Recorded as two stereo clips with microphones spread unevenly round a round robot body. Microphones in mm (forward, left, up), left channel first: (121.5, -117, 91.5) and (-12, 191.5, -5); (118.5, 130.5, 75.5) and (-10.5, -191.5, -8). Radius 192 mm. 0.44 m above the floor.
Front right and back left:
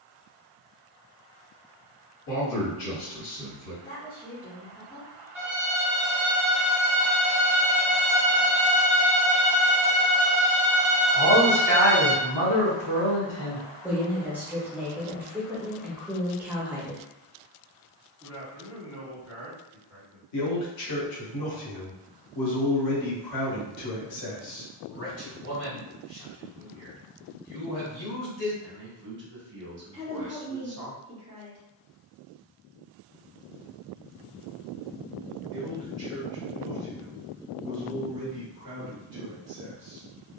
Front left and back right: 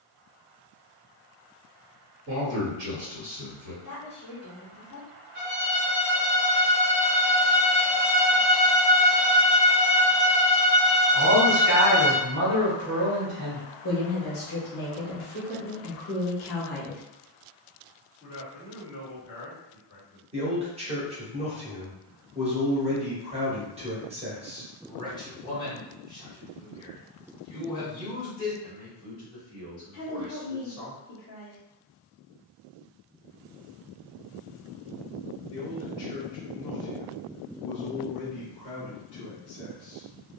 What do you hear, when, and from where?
2.3 s a man speaking: 105° right, 1.8 m
3.8 s a woman speaking: 170° right, 1.2 m
5.3 s a violin: 65° left, 1.4 m
11.1 s a man speaking: 145° right, 1.3 m
13.8 s a woman speaking: 55° left, 1.0 m
18.2 s a man speaking: 170° left, 1.8 m
20.3 s a man speaking: 60° right, 1.1 m
24.9 s a man speaking: 20° right, 1.5 m
28.6 s a man speaking: 120° left, 1.4 m
29.9 s a woman speaking: 110° left, 0.9 m
35.5 s a man speaking: 65° left, 1.4 m